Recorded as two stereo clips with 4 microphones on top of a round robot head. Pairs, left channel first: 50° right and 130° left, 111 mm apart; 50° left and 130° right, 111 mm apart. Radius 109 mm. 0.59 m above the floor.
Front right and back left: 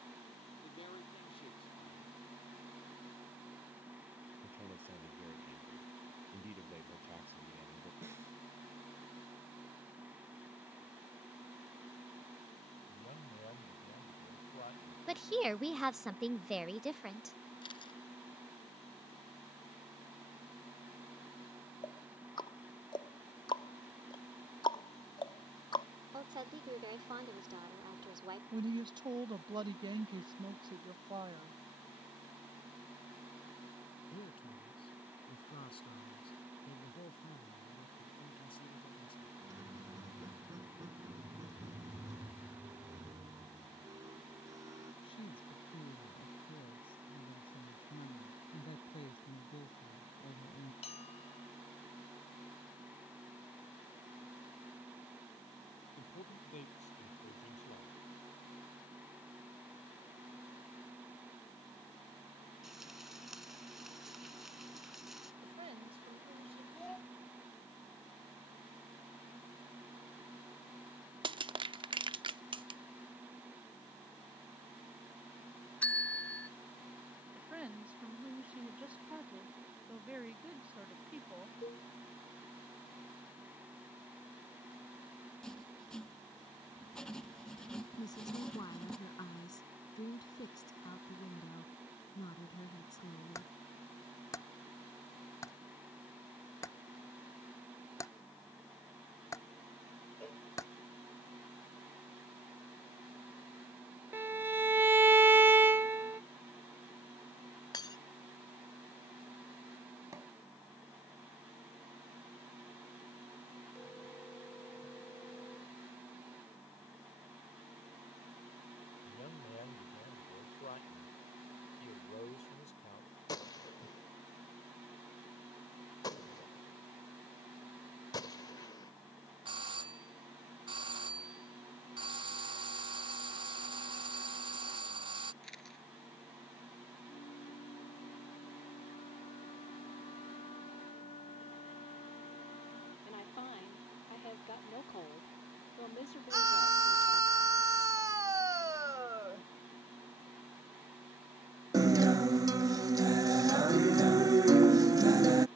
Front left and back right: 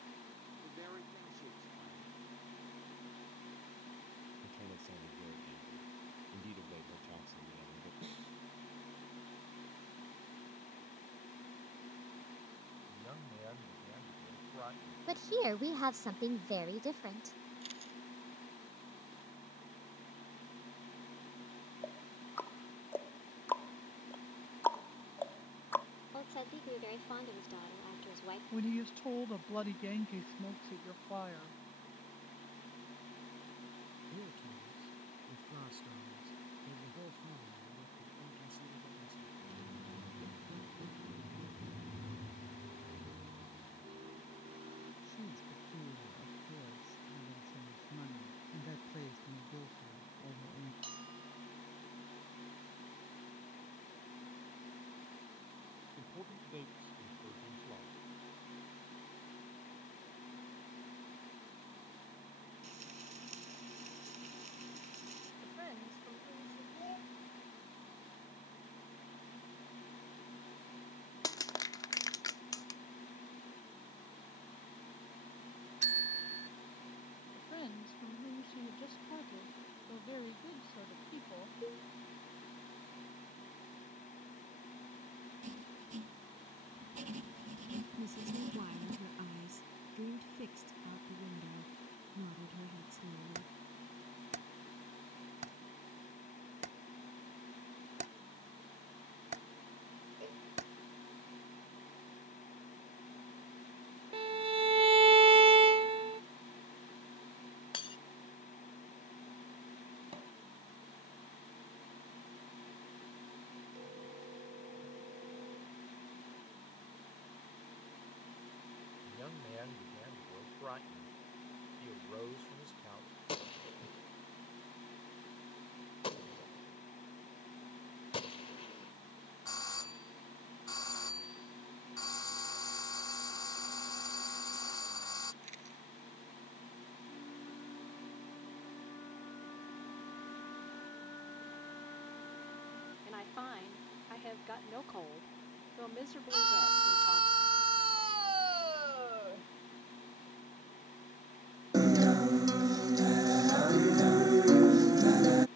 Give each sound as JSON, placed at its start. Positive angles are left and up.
{"t": 0.6, "sound": "a woman speaking", "azimuth_deg": -75}
{"t": 4.4, "sound": "a man speaking", "azimuth_deg": -155}
{"t": 8.0, "sound": "a snare drum", "azimuth_deg": -160}
{"t": 12.9, "sound": "a man speaking", "azimuth_deg": -60}
{"t": 15.1, "sound": "a woman speaking", "azimuth_deg": -145}
{"t": 17.6, "sound": "a camera shutter", "azimuth_deg": -95}
{"t": 21.8, "sound": "ticking", "azimuth_deg": -15}
{"t": 26.1, "sound": "a woman speaking", "azimuth_deg": 85}
{"t": 28.5, "sound": "a woman speaking", "azimuth_deg": 125}
{"t": 34.1, "sound": "a man speaking", "azimuth_deg": -90}
{"t": 39.4, "sound": "a squeak", "azimuth_deg": -170}
{"t": 45.0, "sound": "a woman speaking", "azimuth_deg": -10}
{"t": 50.8, "sound": "a bell", "azimuth_deg": -85}
{"t": 56.0, "sound": "a man speaking", "azimuth_deg": -50}
{"t": 62.6, "sound": "frying", "azimuth_deg": -145}
{"t": 65.4, "sound": "a woman speaking", "azimuth_deg": 165}
{"t": 66.7, "sound": "a child speaking", "azimuth_deg": 35}
{"t": 71.2, "sound": "crushing", "azimuth_deg": 100}
{"t": 75.8, "sound": "a bell", "azimuth_deg": -130}
{"t": 77.3, "sound": "a woman speaking", "azimuth_deg": 55}
{"t": 81.6, "sound": "a cowbell", "azimuth_deg": -20}
{"t": 85.4, "sound": "writing", "azimuth_deg": -135}
{"t": 88.0, "sound": "a woman speaking", "azimuth_deg": -105}
{"t": 93.3, "sound": "a clunk", "azimuth_deg": -115}
{"t": 100.2, "sound": "a cowbell", "azimuth_deg": -130}
{"t": 104.1, "sound": "a violin", "azimuth_deg": -160}
{"t": 107.7, "sound": "breaking glass", "azimuth_deg": 5}
{"t": 110.1, "sound": "a pop", "azimuth_deg": -165}
{"t": 113.8, "sound": "a phone ringing", "azimuth_deg": -125}
{"t": 119.0, "sound": "a man speaking", "azimuth_deg": -45}
{"t": 123.3, "sound": "a gunshot", "azimuth_deg": 10}
{"t": 129.4, "sound": "a doorbell", "azimuth_deg": 100}
{"t": 135.4, "sound": "a camera shutter", "azimuth_deg": -135}
{"t": 137.1, "sound": "a flute", "azimuth_deg": -15}
{"t": 143.1, "sound": "a woman speaking", "azimuth_deg": -35}
{"t": 146.3, "sound": "a scream", "azimuth_deg": -170}
{"t": 151.7, "sound": "a guitar", "azimuth_deg": 180}